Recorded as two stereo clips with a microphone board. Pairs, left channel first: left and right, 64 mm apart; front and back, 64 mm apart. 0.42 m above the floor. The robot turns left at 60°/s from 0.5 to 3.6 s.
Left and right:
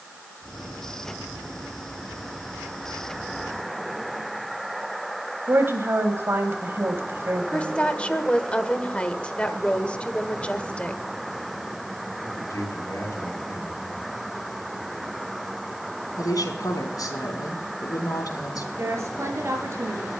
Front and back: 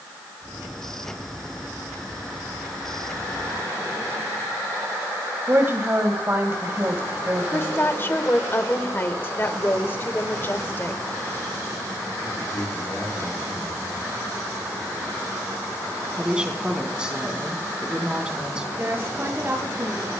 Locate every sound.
5.5 s a woman speaking: 130° right, 3 m
7.5 s a woman speaking: 30° left, 1.4 m
12.2 s a man speaking: 50° left, 8 m
16.2 s a woman speaking: 105° left, 3.5 m
18.8 s a woman speaking: 130° right, 6.5 m